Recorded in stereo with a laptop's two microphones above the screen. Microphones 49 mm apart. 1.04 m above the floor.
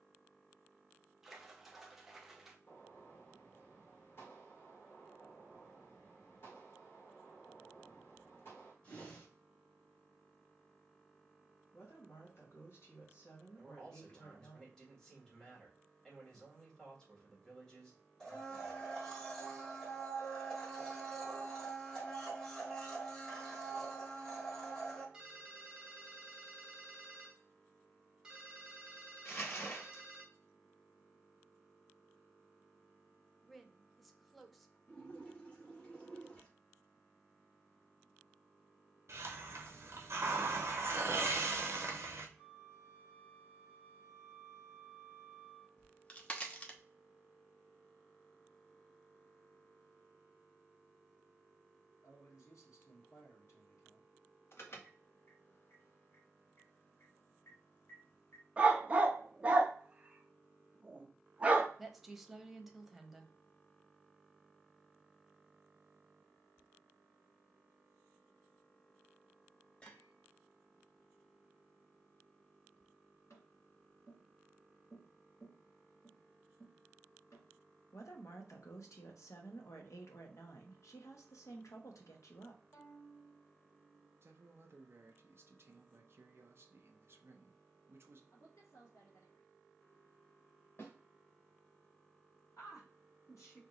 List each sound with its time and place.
1.2 s a splash: 5° right (ahead or behind), 0.6 m
2.7 s a gunshot: 50° left (ahead or behind), 1.5 m
8.8 s a whoosh: 25° left (ahead or behind), 1.7 m
11.7 s a woman speaking: 55° left (ahead or behind), 1.8 m
13.6 s a man speaking: 10° left (ahead or behind), 1.7 m
18.2 s a blender: 10° left (ahead or behind), 1.8 m
25.1 s a ringtone: 15° right (ahead or behind), 1.2 m
29.2 s crumpling: 55° left (ahead or behind), 1.6 m
33.4 s a woman speaking: centre (ahead or behind), 0.8 m
34.9 s a splash: 20° left (ahead or behind), 1.0 m
39.1 s a hiss: 55° right (ahead or behind), 0.9 m
42.4 s a flute: 25° right (ahead or behind), 1.0 m
45.8 s a crack: 25° left (ahead or behind), 0.8 m
52.0 s a man speaking: 85° left, 1.6 m
54.5 s an alarm: 55° left (ahead or behind), 1.0 m
58.6 s a dog barking: 25° right (ahead or behind), 0.5 m
61.8 s a woman speaking: centre (ahead or behind), 0.9 m
66.6 s knocking: 25° left (ahead or behind), 1.2 m
73.3 s tapping: 65° left (ahead or behind), 2.0 m
77.9 s a woman speaking: 80° left, 1.0 m
82.7 s a violin: 80° left, 2 m
84.2 s a man speaking: 55° right (ahead or behind), 0.7 m
88.3 s a woman speaking: 80° left, 1.3 m
90.8 s a snare drum: 50° left (ahead or behind), 1.2 m
92.6 s a woman speaking: 80° left, 2.0 m